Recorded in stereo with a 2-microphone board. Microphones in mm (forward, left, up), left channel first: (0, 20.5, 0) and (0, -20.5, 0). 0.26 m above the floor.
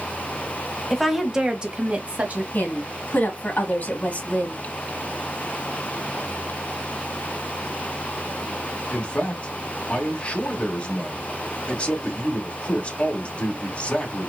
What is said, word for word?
If I had dared to commit such an inn put up for others at West Lynne. In fact, I am sure there is none, except that you would of course always do exactly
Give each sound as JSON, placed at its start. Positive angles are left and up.
{"t": 0.9, "sound": "a woman speaking", "side_deg": 0, "distance_m": 1.0}
{"t": 2.5, "sound": "a woman speaking", "side_deg": 45, "distance_m": 1.7}
{"t": 8.9, "sound": "a man speaking", "side_deg": 30, "distance_m": 1.7}